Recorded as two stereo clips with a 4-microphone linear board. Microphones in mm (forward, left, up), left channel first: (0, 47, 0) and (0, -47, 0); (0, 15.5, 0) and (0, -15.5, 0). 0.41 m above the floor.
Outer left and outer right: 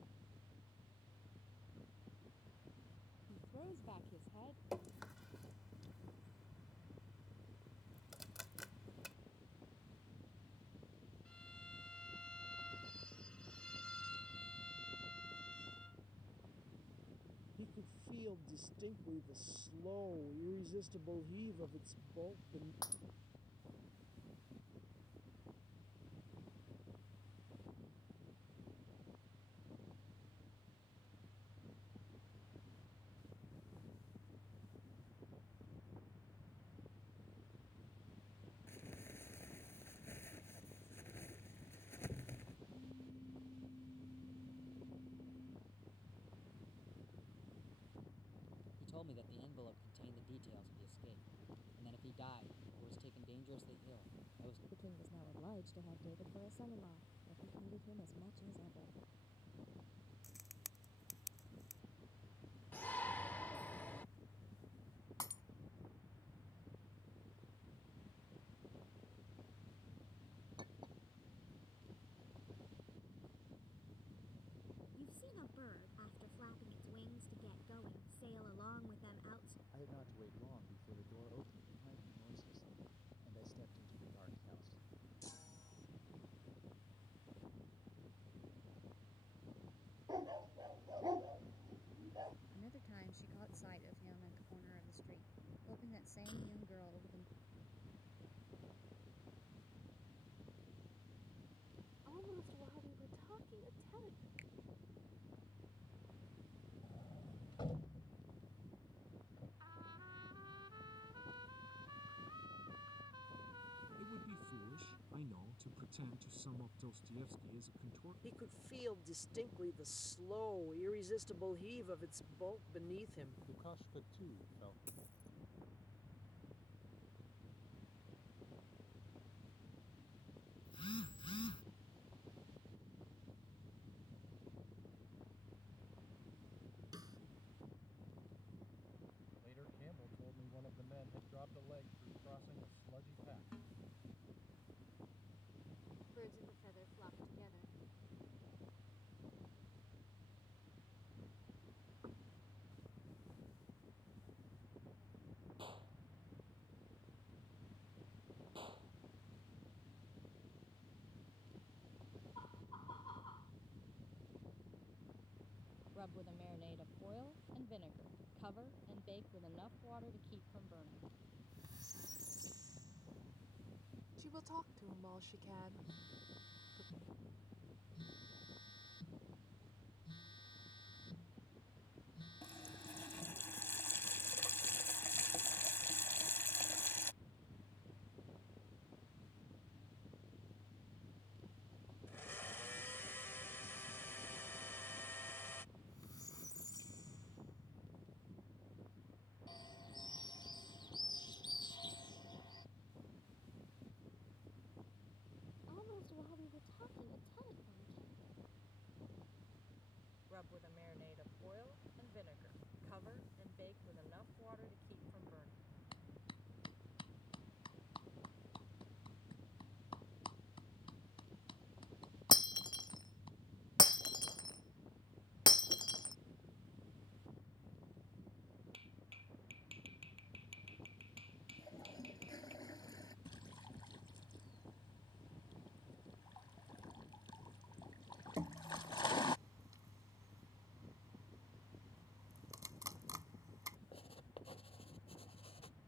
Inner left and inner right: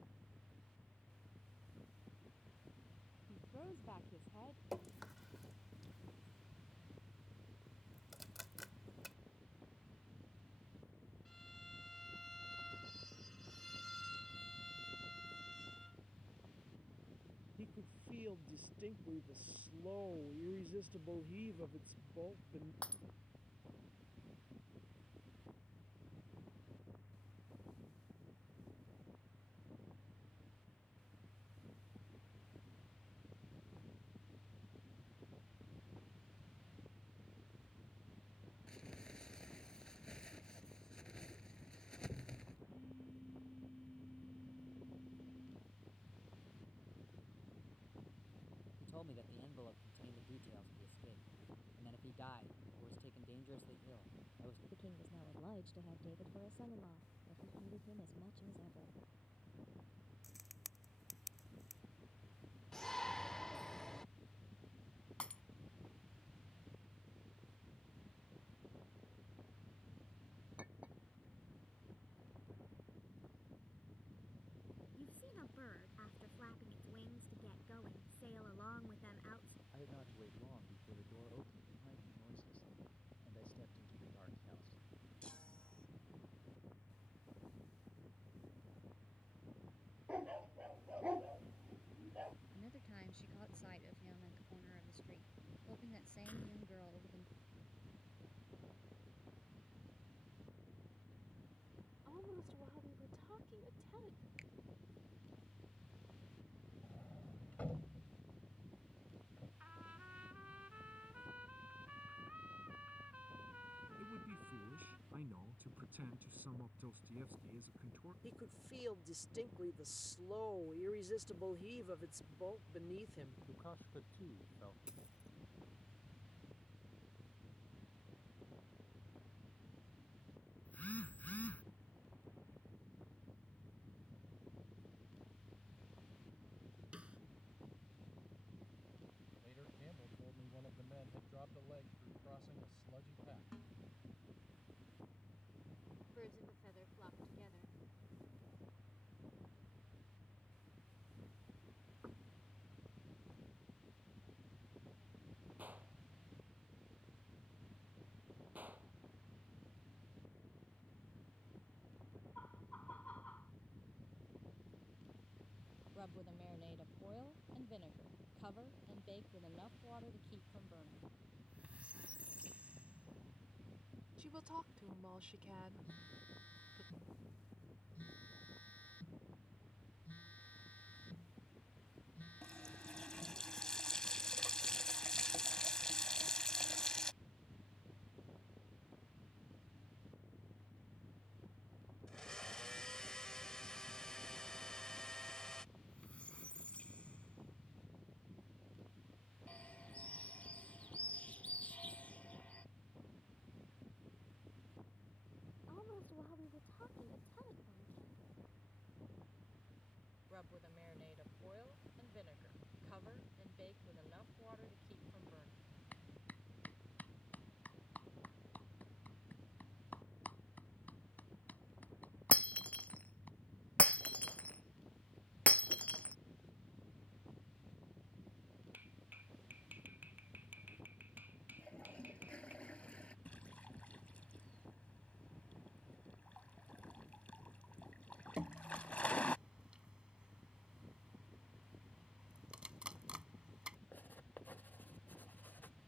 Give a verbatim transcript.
He throws back his head. He could feel distinctly the slow, irresistible heave of its bulk beneath. He told me that the envelope contained the details of the escape, and that if he died or was taken dangerously ill, I was... The king was now obliged to have David for a son-in-law, but he hated him as much as ever. You've seen a bird, after flapping its wings to get going, sail along with them out. I had not to wait long before the door opened behind me noiselessly, and I stepped into the dark house. Another time she caught sight of him at the corner of the street, hoping that same young girl over the... Almost while we were talking, a tele... I know, to pretend to sum up Dostoevsky as a contortionist. He could feel distinctly the slow, irresistible heave of its bulk beneath him. Lukashka, too, felt it. Later, Campbell told me one of the men had dropped a leg through crossing a sludgy path. Birds of the feather flock together. Rub with a marinade of oil and vinegar. Cover and bake with enough water to keep from burning. She will talk to him all she can. But while we were talking, a telephone. Rub with a marinade of oil and vinegar. Cover and bake with enough water to keep from burning.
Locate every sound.
3.3 s a woman speaking: 85° left
4.7 s dripping: 5° right (ahead or behind)
11.2 s a violin: 10° left (ahead or behind)
17.6 s a woman speaking: 55° right (ahead or behind)
22.8 s breaking glass: 45° left (ahead or behind)
38.7 s crumpling: 25° left (ahead or behind)
42.7 s a phone buzzing: 25° left (ahead or behind)
48.8 s a man speaking: 75° left (ahead or behind)
54.7 s a woman speaking: 35° left (ahead or behind)
60.2 s a crack: centre (ahead or behind)
62.7 s a shout: 20° left (ahead or behind)
65.2 s breaking glass: 40° left (ahead or behind)
70.6 s a clink: 55° right (ahead or behind)
75.0 s a woman speaking: 60° left (ahead or behind)
79.7 s a man speaking: 45° left (ahead or behind)
85.2 s a chime: 40° left (ahead or behind)
90.1 s a dog barking: 45° right (ahead or behind)
92.5 s a woman speaking: 30° left (ahead or behind)
96.2 s a gunshot: 60° left (ahead or behind)
102.0 s a woman speaking: 25° right (ahead or behind)
104.4 s a finger snap: 20° right (ahead or behind)
106.8 s a sliding door: 55° left (ahead or behind)
109.6 s a trumpet: 50° right (ahead or behind)
114.0 s a man speaking: 75° right (ahead or behind)
118.2 s a woman speaking: centre (ahead or behind)
123.5 s a man speaking: 75° left (ahead or behind)
124.9 s a dropped coin: 25° right (ahead or behind)
130.7 s a phone buzzing: 70° left (ahead or behind)
136.9 s a snare drum: 45° right (ahead or behind)
139.4 s a man speaking: 20° left (ahead or behind)
143.5 s a snare drum: 10° left (ahead or behind)
146.2 s a woman speaking: 40° left (ahead or behind)
152.0 s knocking: 55° right (ahead or behind)
155.6 s a gunshot: 65° right (ahead or behind)
162.3 s laughter: 60° left (ahead or behind)
165.9 s a woman speaking: 10° right (ahead or behind)
171.3 s a squeak: 45° right (ahead or behind)
174.2 s a woman speaking: 40° right (ahead or behind)
175.8 s a phone buzzing: 60° left (ahead or behind)
182.4 s a running tap: 25° left (ahead or behind)
192.1 s a blender: 20° left (ahead or behind)
195.8 s a squeak: 40° left (ahead or behind)
199.5 s a bird: 50° left (ahead or behind)
205.7 s a woman speaking: 65° left (ahead or behind)
210.3 s a woman speaking: 25° right (ahead or behind)
215.9 s a clap: 70° left (ahead or behind)
222.3 s breaking glass: 50° left (ahead or behind)
228.7 s a clap: 85° right
231.6 s a toilet flushing: 40° left (ahead or behind)
233.2 s a splash: 50° left (ahead or behind)
238.4 s dripping: 40° right (ahead or behind)
243.9 s writing: 85° left